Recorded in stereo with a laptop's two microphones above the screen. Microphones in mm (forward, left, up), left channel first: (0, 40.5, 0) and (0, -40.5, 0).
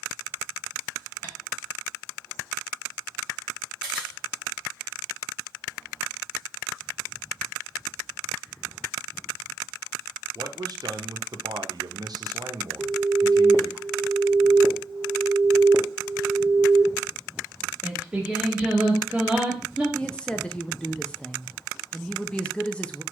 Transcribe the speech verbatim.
What was done with the body of Missus Langmore? Continue. It's beginning to look a lot like... He had said that he would do this thing, and he would be as good as his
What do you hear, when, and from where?
1.2 s tapping: 25° left (ahead or behind), 0.6 m
3.8 s a camera shutter: 10° right (ahead or behind), 1.7 m
10.3 s a man speaking: 50° right (ahead or behind), 0.6 m
12.8 s an alarm: 40° right (ahead or behind), 0.6 m
17.8 s singing: 10° right (ahead or behind), 1.0 m
19.9 s a woman speaking: 15° left (ahead or behind), 0.6 m